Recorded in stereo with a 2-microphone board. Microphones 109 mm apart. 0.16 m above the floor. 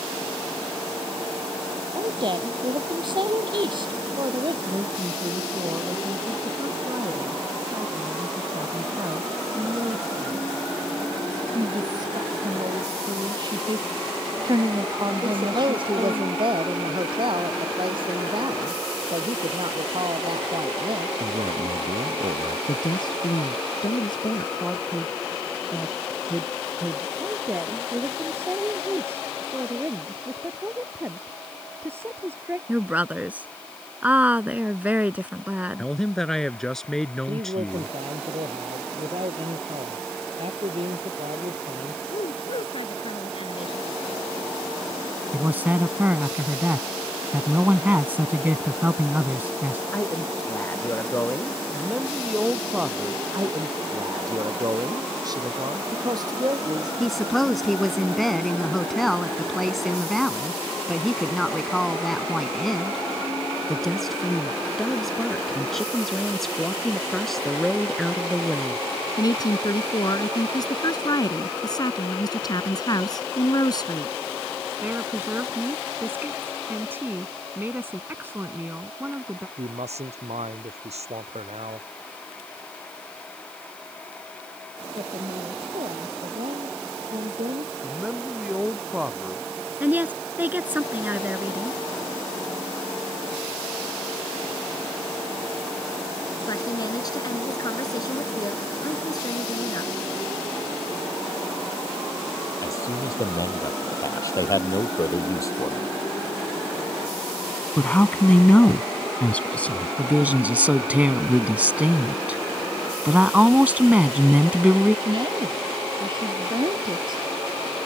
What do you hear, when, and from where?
1.9 s a woman speaking: 45° right (ahead or behind)
4.7 s a woman speaking: 35° right (ahead or behind)
11.6 s a woman speaking: 40° right (ahead or behind)
15.2 s a woman speaking: 50° right (ahead or behind)
21.2 s a man speaking: 85° right
22.7 s a woman speaking: 45° left (ahead or behind)
24.6 s a woman speaking: 5° right (ahead or behind)
27.2 s a woman speaking: 20° right (ahead or behind)
32.7 s a woman speaking: 15° right (ahead or behind)
35.8 s a man speaking: 5° left (ahead or behind)
37.3 s a man speaking: 60° right (ahead or behind)
42.1 s a woman speaking: 60° left (ahead or behind)
45.3 s a man speaking: 15° right (ahead or behind)
49.9 s a man speaking: 20° left (ahead or behind)
51.7 s a man speaking: 10° right (ahead or behind)
53.3 s a man speaking: 40° right (ahead or behind)
57.0 s a woman speaking: centre (ahead or behind)
63.7 s a woman speaking: 5° left (ahead or behind)
69.2 s a woman speaking: 40° left (ahead or behind)
74.8 s a woman speaking: 20° right (ahead or behind)
79.6 s a man speaking: 80° right
85.0 s a woman speaking: 65° right (ahead or behind)
87.8 s a man speaking: 10° right (ahead or behind)
89.8 s a woman speaking: 15° right (ahead or behind)
96.5 s a woman speaking: 40° left (ahead or behind)
102.6 s a man speaking: 30° left (ahead or behind)
107.8 s a man speaking: 15° left (ahead or behind)
110.0 s a woman speaking: 15° right (ahead or behind)
115.0 s a woman speaking: 45° right (ahead or behind)